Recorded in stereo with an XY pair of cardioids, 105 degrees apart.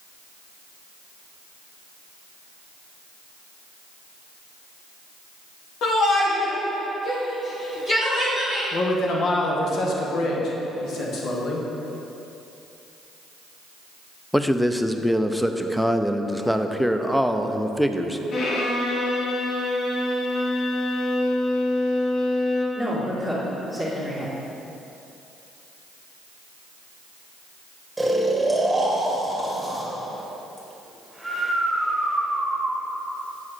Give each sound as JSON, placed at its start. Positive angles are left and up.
{"t": 5.8, "sound": "a shout", "azimuth_deg": 70, "distance_m": 1.4}
{"t": 8.7, "sound": "a man speaking", "azimuth_deg": 60, "distance_m": 1.4}
{"t": 14.3, "sound": "a man speaking", "azimuth_deg": 0, "distance_m": 0.5}
{"t": 18.3, "sound": "a violin", "azimuth_deg": 50, "distance_m": 1.2}
{"t": 22.8, "sound": "a woman speaking", "azimuth_deg": 10, "distance_m": 2.5}
{"t": 28.0, "sound": "snoring", "azimuth_deg": -5, "distance_m": 2.0}